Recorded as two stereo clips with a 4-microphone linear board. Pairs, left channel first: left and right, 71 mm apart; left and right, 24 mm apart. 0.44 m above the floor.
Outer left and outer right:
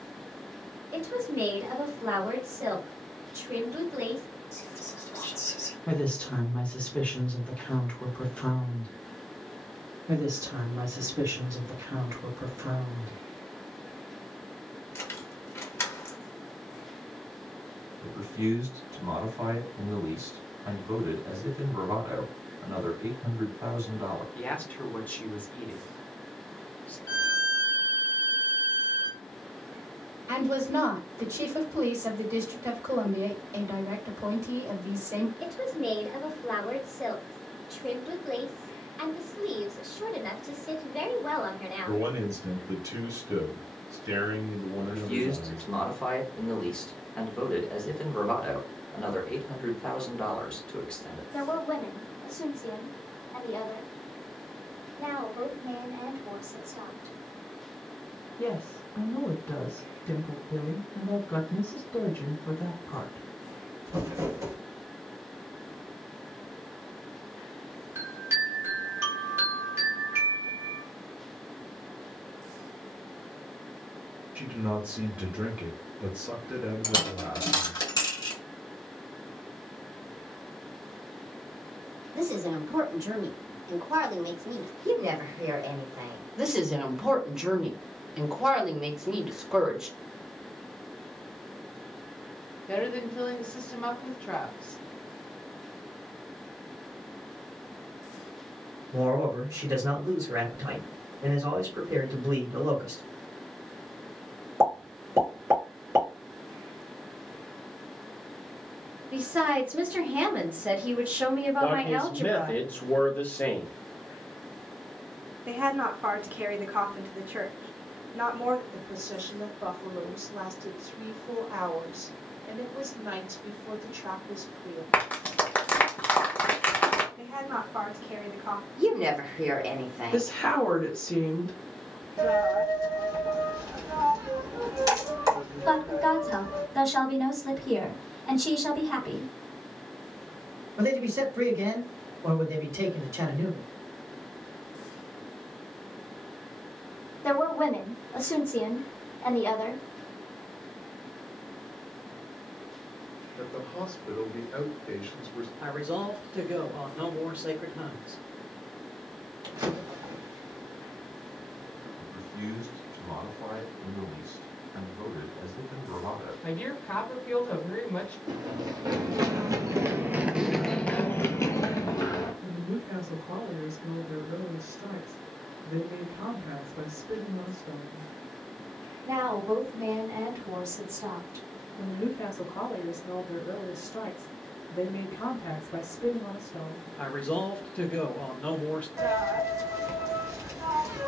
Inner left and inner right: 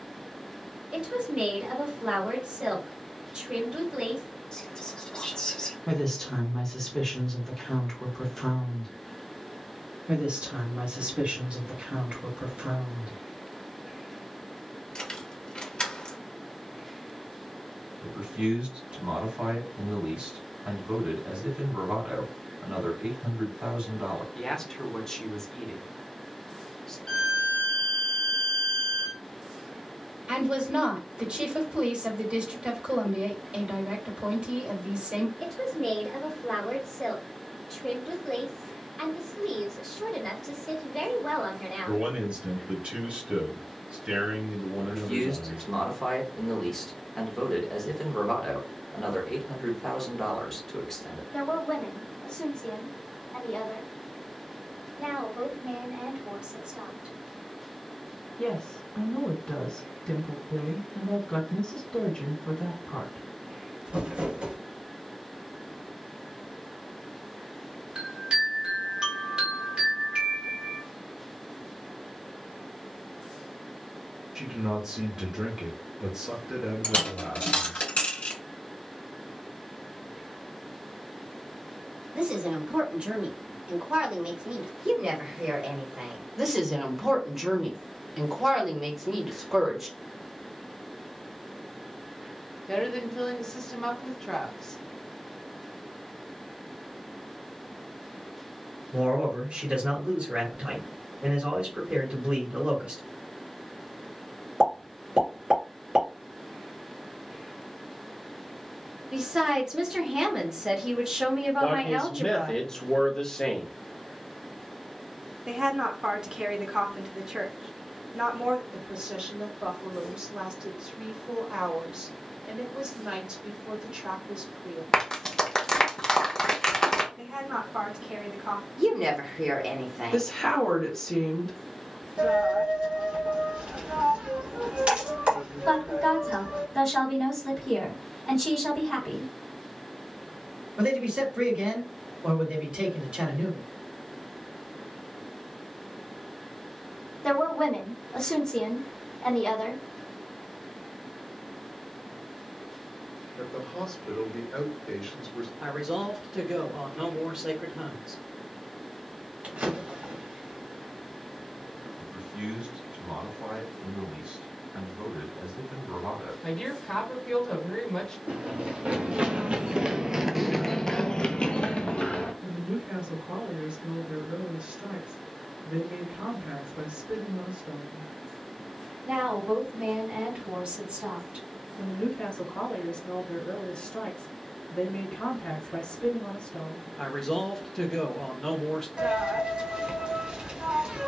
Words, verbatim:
It was made of a flowered silk, trimmed with lace. By this time my suspicions of the Count were profound. By this time my suspicions of the Count were profound. It refused to modify it in the least, and voted, as if in bravado, another eight hundred thousand dollars. He asked her what she was eating. And was not the Chief of Police of the District of Columbia a direct appointee of these same? It was made of a flowered silk, trimmed with lace, and the sleeves short enough to sit very well on her now. For one instant, the two stood, staring into one another's eyes. Refused to modify it in the least, and voted, as if in bravado, another eight hundred thousand dollars to extend it. There were women, Sun Xian and the other. Now both man and horse had stopped. Yes, I know it does, dimpled Billy, and I've got Missus Durgin for that part. She did not seem to drink it, but sucked it out of the glass. This is an important journey. Inquiring makes me... You never hear anything. This is an important journey. Inquiring makes me discouraged. Better than filling the system up with traps. Moreover, she does not lose her appetite, and is always prepared to bleed the locust. Besides, Mister Hammond said he would show me about but my his algebra. Methods were the same. They had not far to carry the coffin to the church. Not more. The procession of buffaloes lasted three full hours, and it was night before the track was clear. They had not far to carry the coffin. You never hear anything. This Howard, it seemed. But with God's help, there shall be no slip here, and she shall be happy. Were they to be set free again, or would they be taken to Chattanooga? There were women, Sun Xian and the other. At the hospital, the outpatients were... I resolved to go on no more sacred hunts. It refused to modify it in the least, and voted as if in bravado. My dear Copperfield, how very much... When the Newcastle colliers held their earliest strikes, they made compacts by spitting on stones. Now both man and horse had stopped. When the Newcastle colliers held their earliest strikes, they made compacts by spitting on a stone. I resolved to go on no more...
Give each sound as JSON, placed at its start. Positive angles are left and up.
{"t": 0.9, "sound": "a woman speaking", "side_deg": -45, "distance_m": 2.0}
{"t": 4.5, "sound": "whispering", "side_deg": 40, "distance_m": 1.5}
{"t": 5.9, "sound": "a woman speaking", "side_deg": 20, "distance_m": 1.1}
{"t": 10.1, "sound": "a woman speaking", "side_deg": -55, "distance_m": 2.0}
{"t": 14.9, "sound": "keys jangling", "side_deg": 40, "distance_m": 0.8}
{"t": 18.0, "sound": "a man speaking", "side_deg": -55, "distance_m": 2.5}
{"t": 24.4, "sound": "a man speaking", "side_deg": 25, "distance_m": 0.9}
{"t": 27.1, "sound": "a violin", "side_deg": 35, "distance_m": 1.6}
{"t": 30.3, "sound": "a woman speaking", "side_deg": -50, "distance_m": 2.0}
{"t": 35.4, "sound": "a woman speaking", "side_deg": 0, "distance_m": 1.4}
{"t": 41.9, "sound": "a man speaking", "side_deg": -60, "distance_m": 2.0}
{"t": 44.8, "sound": "a man speaking", "side_deg": 15, "distance_m": 1.2}
{"t": 51.3, "sound": "a woman speaking", "side_deg": 35, "distance_m": 1.1}
{"t": 55.0, "sound": "a woman speaking", "side_deg": -50, "distance_m": 1.9}
{"t": 58.4, "sound": "a woman speaking", "side_deg": 35, "distance_m": 1.8}
{"t": 63.9, "sound": "crumpling", "side_deg": -55, "distance_m": 2.0}
{"t": 68.0, "sound": "a chime", "side_deg": -40, "distance_m": 1.8}
{"t": 74.3, "sound": "a man speaking", "side_deg": -25, "distance_m": 0.9}
{"t": 76.8, "sound": "a dropped coin", "side_deg": 75, "distance_m": 0.9}
{"t": 82.1, "sound": "a woman speaking", "side_deg": -55, "distance_m": 1.3}
{"t": 84.8, "sound": "a woman speaking", "side_deg": -55, "distance_m": 1.7}
{"t": 86.4, "sound": "a woman speaking", "side_deg": -5, "distance_m": 1.2}
{"t": 92.7, "sound": "a woman speaking", "side_deg": 20, "distance_m": 0.9}
{"t": 98.9, "sound": "a man speaking", "side_deg": -55, "distance_m": 1.4}
{"t": 104.6, "sound": "a pop", "side_deg": -40, "distance_m": 1.7}
{"t": 109.1, "sound": "a woman speaking", "side_deg": -25, "distance_m": 1.0}
{"t": 111.6, "sound": "a man speaking", "side_deg": 25, "distance_m": 0.8}
{"t": 115.5, "sound": "a woman speaking", "side_deg": -25, "distance_m": 0.8}
{"t": 118.7, "sound": "a woman speaking", "side_deg": -35, "distance_m": 1.4}
{"t": 124.9, "sound": "a clap", "side_deg": 25, "distance_m": 0.7}
{"t": 127.2, "sound": "a woman speaking", "side_deg": -30, "distance_m": 1.1}
{"t": 128.8, "sound": "a woman speaking", "side_deg": -15, "distance_m": 1.2}
{"t": 130.1, "sound": "a woman speaking", "side_deg": 15, "distance_m": 1.3}
{"t": 132.2, "sound": "a dropped coin", "side_deg": -60, "distance_m": 1.8}
{"t": 135.7, "sound": "a woman speaking", "side_deg": 0, "distance_m": 1.4}
{"t": 140.8, "sound": "a man speaking", "side_deg": -45, "distance_m": 1.8}
{"t": 147.2, "sound": "a woman speaking", "side_deg": 35, "distance_m": 1.3}
{"t": 153.4, "sound": "a man speaking", "side_deg": 15, "distance_m": 1.1}
{"t": 155.6, "sound": "a man speaking", "side_deg": -20, "distance_m": 0.9}
{"t": 159.4, "sound": "a drawer", "side_deg": -75, "distance_m": 1.6}
{"t": 162.0, "sound": "a man speaking", "side_deg": -45, "distance_m": 1.8}
{"t": 166.4, "sound": "a woman speaking", "side_deg": 25, "distance_m": 1.8}
{"t": 168.3, "sound": "running footsteps", "side_deg": -70, "distance_m": 1.4}
{"t": 172.4, "sound": "a woman speaking", "side_deg": -55, "distance_m": 2.0}
{"t": 179.1, "sound": "a woman speaking", "side_deg": -55, "distance_m": 2.5}
{"t": 181.8, "sound": "a woman speaking", "side_deg": 50, "distance_m": 1.4}
{"t": 187.0, "sound": "a man speaking", "side_deg": 20, "distance_m": 0.8}
{"t": 189.0, "sound": "a dropped coin", "side_deg": -50, "distance_m": 1.0}